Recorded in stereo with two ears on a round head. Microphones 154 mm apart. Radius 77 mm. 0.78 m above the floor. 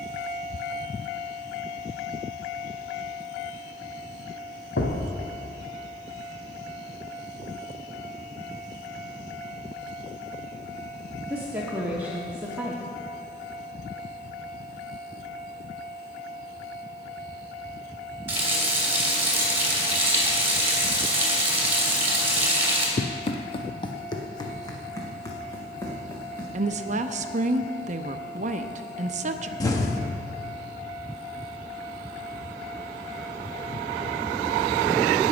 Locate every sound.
4.8 s a thud: 70° left (ahead or behind), 2 m
11.3 s a woman speaking: 10° right (ahead or behind), 1.1 m
18.3 s a running tap: 15° right (ahead or behind), 2.5 m
23.0 s running footsteps: 35° left (ahead or behind), 0.9 m; by 26.4 s 20° left (ahead or behind), 4 m
26.5 s a woman speaking: 45° right (ahead or behind), 0.7 m
29.6 s an explosion: 20° left (ahead or behind), 1.2 m